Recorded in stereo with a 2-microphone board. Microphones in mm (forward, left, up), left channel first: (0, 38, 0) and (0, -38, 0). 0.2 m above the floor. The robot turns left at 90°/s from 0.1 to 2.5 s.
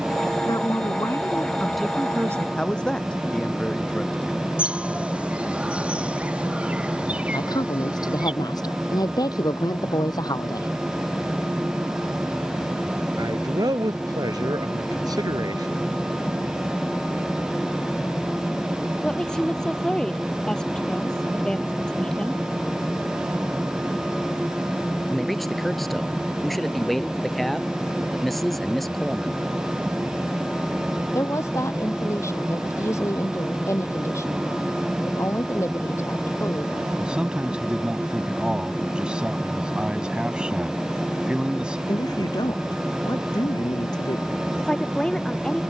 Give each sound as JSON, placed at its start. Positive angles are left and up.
{"t": 0.5, "sound": "a woman speaking", "azimuth_deg": 120}
{"t": 2.5, "sound": "a man speaking", "side_deg": 10}
{"t": 4.6, "sound": "a bird", "side_deg": -15}
{"t": 7.3, "sound": "a woman speaking", "side_deg": 60}
{"t": 13.2, "sound": "a man speaking", "side_deg": -60}
{"t": 19.0, "sound": "a woman speaking", "side_deg": 10}
{"t": 25.1, "sound": "a man speaking", "side_deg": 0}
{"t": 31.1, "sound": "a woman speaking", "side_deg": 40}
{"t": 37.0, "sound": "a man speaking", "side_deg": -10}
{"t": 41.9, "sound": "a woman speaking", "side_deg": 60}
{"t": 44.6, "sound": "a woman speaking", "side_deg": 10}